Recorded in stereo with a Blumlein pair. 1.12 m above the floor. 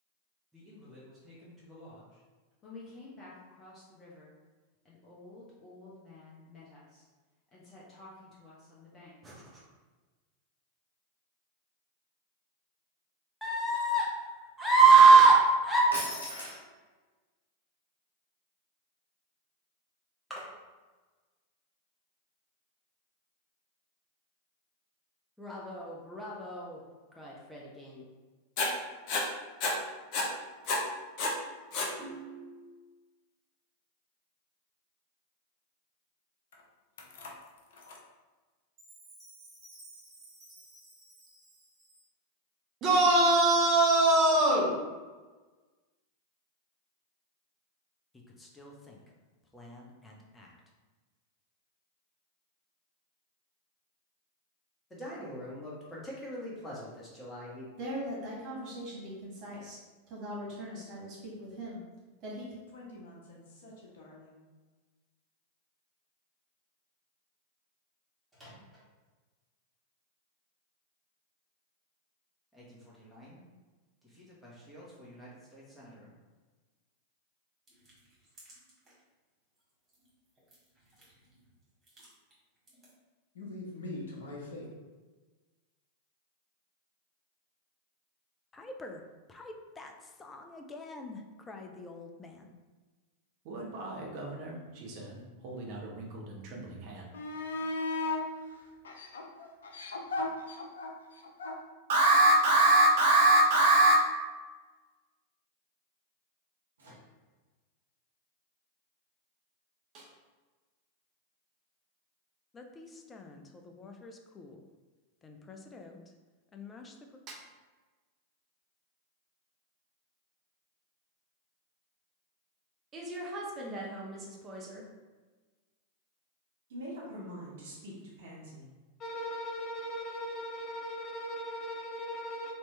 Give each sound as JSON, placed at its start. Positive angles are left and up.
{"t": 0.5, "sound": "a man speaking", "azimuth_deg": -5, "distance_m": 1.3}
{"t": 2.6, "sound": "a woman speaking", "azimuth_deg": 20, "distance_m": 0.9}
{"t": 9.2, "sound": "breathing", "azimuth_deg": -15, "distance_m": 0.9}
{"t": 13.4, "sound": "a scream", "azimuth_deg": 0, "distance_m": 1.3}
{"t": 15.9, "sound": "breaking glass", "azimuth_deg": 70, "distance_m": 1.7}
{"t": 20.3, "sound": "a splash", "azimuth_deg": 0, "distance_m": 1.3}
{"t": 25.4, "sound": "a woman speaking", "azimuth_deg": 0, "distance_m": 0.7}
{"t": 28.6, "sound": "writing", "azimuth_deg": 40, "distance_m": 0.8}
{"t": 32.0, "sound": "a ringtone", "azimuth_deg": -35, "distance_m": 0.9}
{"t": 36.5, "sound": "keys jangling", "azimuth_deg": 60, "distance_m": 0.6}
{"t": 38.8, "sound": "a chime", "azimuth_deg": -35, "distance_m": 1.6}
{"t": 42.8, "sound": "a shout", "azimuth_deg": -35, "distance_m": 1.2}
{"t": 48.1, "sound": "a man speaking", "azimuth_deg": 10, "distance_m": 0.9}
{"t": 54.9, "sound": "a man speaking", "azimuth_deg": 15, "distance_m": 1.6}
{"t": 57.8, "sound": "a woman speaking", "azimuth_deg": -40, "distance_m": 1.9}
{"t": 62.7, "sound": "a woman speaking", "azimuth_deg": 55, "distance_m": 1.4}
{"t": 68.3, "sound": "a microwave", "azimuth_deg": -10, "distance_m": 1.8}
{"t": 72.5, "sound": "a man speaking", "azimuth_deg": 0, "distance_m": 1.6}
{"t": 77.7, "sound": "crushing", "azimuth_deg": -25, "distance_m": 1.9}
{"t": 83.3, "sound": "a man speaking", "azimuth_deg": 65, "distance_m": 1.3}
{"t": 88.5, "sound": "a woman speaking", "azimuth_deg": 15, "distance_m": 0.5}
{"t": 93.5, "sound": "a man speaking", "azimuth_deg": -45, "distance_m": 1.0}
{"t": 97.1, "sound": "a shout", "azimuth_deg": 65, "distance_m": 0.7}
{"t": 101.9, "sound": "an alarm", "azimuth_deg": -55, "distance_m": 0.8}
{"t": 106.8, "sound": "a microwave", "azimuth_deg": -65, "distance_m": 1.1}
{"t": 110.0, "sound": "a snare drum", "azimuth_deg": -35, "distance_m": 1.2}
{"t": 112.5, "sound": "a woman speaking", "azimuth_deg": 20, "distance_m": 0.6}
{"t": 117.3, "sound": "a snare drum", "azimuth_deg": -35, "distance_m": 0.7}
{"t": 122.9, "sound": "a woman speaking", "azimuth_deg": -25, "distance_m": 0.9}
{"t": 126.7, "sound": "a woman speaking", "azimuth_deg": -60, "distance_m": 1.6}
{"t": 129.0, "sound": "a violin", "azimuth_deg": 30, "distance_m": 0.6}